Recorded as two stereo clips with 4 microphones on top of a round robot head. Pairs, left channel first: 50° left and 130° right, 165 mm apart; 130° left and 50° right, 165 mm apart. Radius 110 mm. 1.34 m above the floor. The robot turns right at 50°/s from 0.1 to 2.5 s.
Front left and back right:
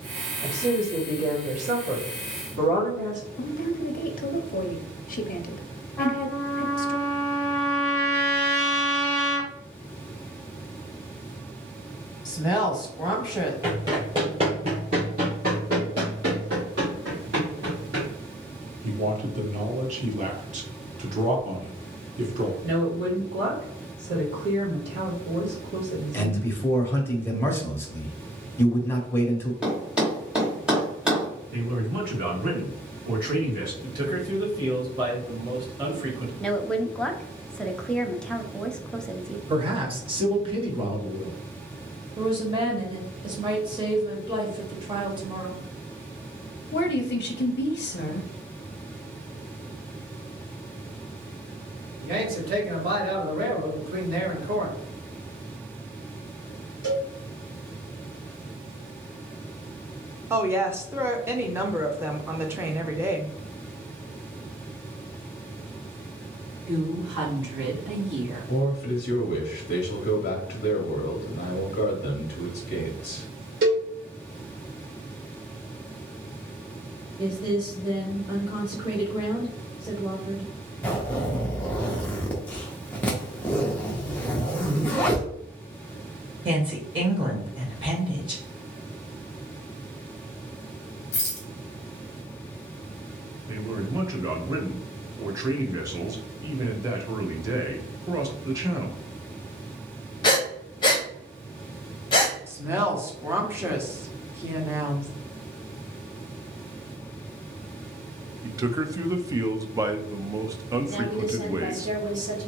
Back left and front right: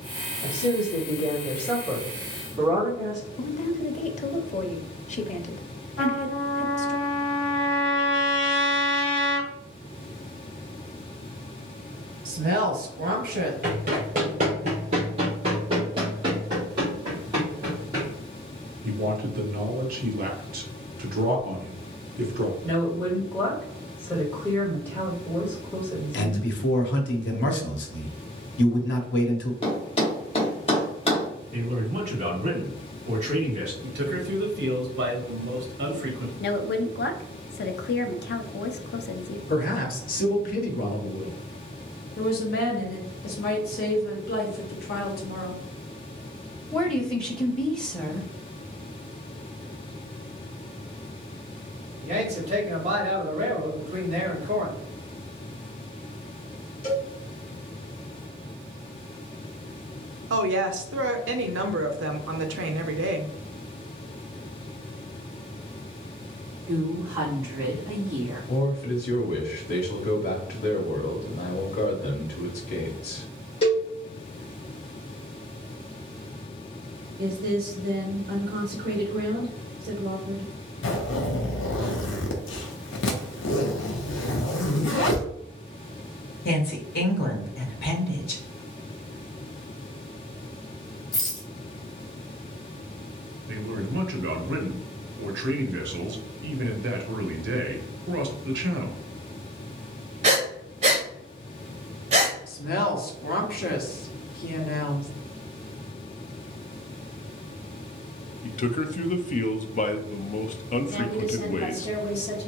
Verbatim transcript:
As soon as they began their supper, Veronica asked, I went down to the gate to look for you, she panted, and had, had struck. Smells scrumptious. He wanted the knowledge he lacked to drop on him, if dropped. No, it wouldn't, Gluck, said a clear, metallic voice close at his ear. And before hunting them mercilessly, you would not wait until... They learned much about Britain, or trading desk. He took her through the fields by the most unfrequent... No, it wouldn't, Gluck, said a clear, metallic voice close at his ear. Perhaps Sybil Pity growled a little. There was a man in it. This might save a life at the trial tomorrow. Where do you think she can be, sir? The Yanks have taken a bite out of the railroad between there and Corinth. Oh yes, there are any number of them on the train every day. Two hundred a year. Or if it is your wish, they shall go back to their world, and I will guard them to its gates. Is this, then, unconsecrated ground? Said Lawford. Fancy England an appendage. They learned much about Britain, or trading vessels, even at that early day, crossed the channel. Smells scrumptious, he announced. He took her through the fields by the most unfrequented ways. Now you said Buster was such a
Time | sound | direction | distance
0.4 | a woman speaking | 155° left | 1.6 m
3.4 | a woman speaking | 85° left | 0.7 m
6.0 | a trumpet | 130° left | 1.0 m
12.2 | a woman speaking | 45° right | 1.0 m
13.6 | running footsteps | 60° right | 1.6 m
18.8 | a man speaking | 85° right | 1.4 m
22.6 | a woman speaking | 145° right | 2.5 m
26.1 | a man speaking | 125° left | 1.0 m
29.6 | a thud | 150° left | 0.9 m
31.5 | a man speaking | 95° right | 2.5 m
33.8 | a man speaking | 65° right | 1.5 m
36.4 | a woman speaking | 135° left | 0.7 m
39.5 | a man speaking | 170° left | 1.1 m
42.2 | a woman speaking | 165° left | 1.5 m
46.7 | a woman speaking | 70° left | 0.7 m
52.0 | a man speaking | 100° right | 1.7 m
56.8 | a cowbell | 170° left | 1.4 m
60.3 | a woman speaking | 55° right | 0.6 m
66.7 | a woman speaking | 125° right | 2.5 m
68.5 | a man speaking | 90° left | 0.8 m
73.6 | a cowbell | 170° right | 2.5 m
77.2 | a woman speaking | 65° right | 1.1 m
80.8 | a zipper | 130° left | 0.6 m
86.5 | a woman speaking | 165° left | 1.5 m
91.1 | a rattle | 70° left | 0.8 m
93.5 | a man speaking | 60° right | 1.0 m
100.2 | breathing | 10° right | 0.6 m
102.5 | a woman speaking | 155° left | 1.0 m
108.4 | a man speaking | 160° left | 0.5 m
110.9 | a woman speaking | 175° right | 2 m